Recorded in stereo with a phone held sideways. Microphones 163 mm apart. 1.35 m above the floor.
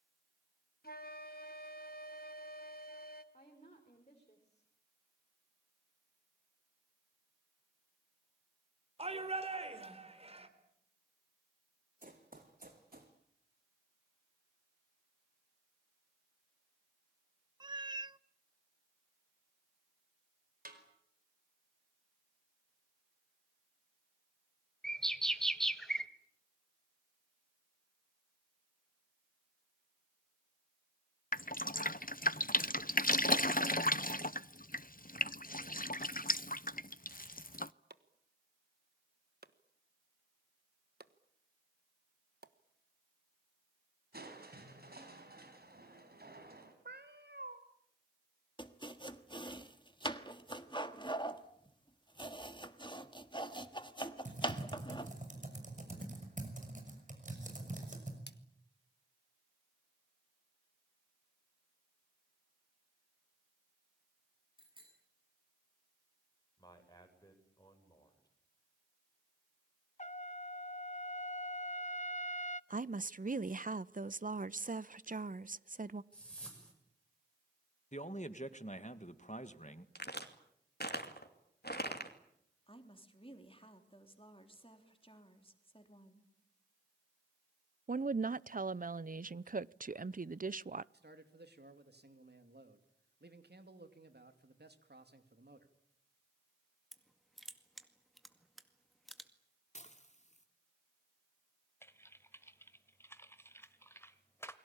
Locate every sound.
0.8 s a flute: 60° left (ahead or behind), 1.6 m
3.3 s a woman speaking: 40° left (ahead or behind), 4 m
9.0 s a shout: 35° right (ahead or behind), 4 m
12.0 s running footsteps: 50° right (ahead or behind), 4 m; by 13.1 s 60° right (ahead or behind), 4.5 m
17.6 s a cat meowing: 25° right (ahead or behind), 0.5 m
20.6 s a snare drum: 55° right (ahead or behind), 5 m
24.8 s a bird: 5° left (ahead or behind), 1.4 m
31.3 s dripping: 55° left (ahead or behind), 0.5 m
37.9 s chopping: 65° right (ahead or behind), 1.3 m
44.1 s crushing: 65° right (ahead or behind), 4.5 m
46.9 s a cat meowing: 75° right (ahead or behind), 3 m
48.6 s chopping: 25° left (ahead or behind), 1.5 m
54.2 s typing on a keyboard: 45° right (ahead or behind), 6 m
58.3 s a splash: 75° left (ahead or behind), 1.5 m
64.6 s a bicycle bell: 25° right (ahead or behind), 8.5 m
66.6 s a man speaking: 25° left (ahead or behind), 6 m
70.0 s a trumpet: 40° left (ahead or behind), 0.6 m
72.7 s a woman speaking: 50° right (ahead or behind), 0.7 m
76.1 s a whoosh: 5° left (ahead or behind), 7 m
77.9 s a man speaking: 45° left (ahead or behind), 1.7 m
80.0 s a crack: 70° left (ahead or behind), 2.5 m
82.7 s a woman speaking: 30° left (ahead or behind), 3.5 m
87.9 s a woman speaking: 50° right (ahead or behind), 0.6 m
90.9 s a man speaking: 70° right (ahead or behind), 2.5 m
96.9 s crushing: centre (ahead or behind), 2 m
99.8 s dishes clattering: 40° left (ahead or behind), 2 m
101.8 s typing on a keyboard: 15° left (ahead or behind), 1.3 m